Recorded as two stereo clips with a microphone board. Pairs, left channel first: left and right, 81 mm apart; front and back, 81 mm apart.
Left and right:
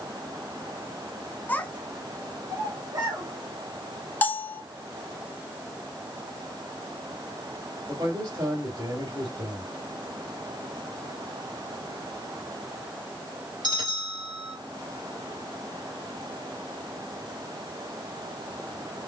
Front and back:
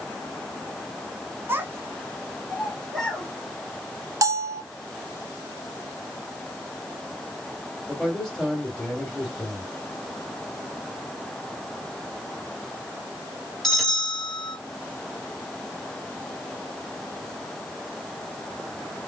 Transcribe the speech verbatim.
But by this time, the damage was done.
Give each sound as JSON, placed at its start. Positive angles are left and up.
{"t": 1.5, "sound": "a child speaking", "azimuth_deg": 140, "distance_m": 0.8}
{"t": 4.2, "sound": "a bell", "azimuth_deg": 150, "distance_m": 0.6}
{"t": 7.9, "sound": "a man speaking", "azimuth_deg": -80, "distance_m": 3.5}
{"t": 13.6, "sound": "a bell", "azimuth_deg": -85, "distance_m": 3.0}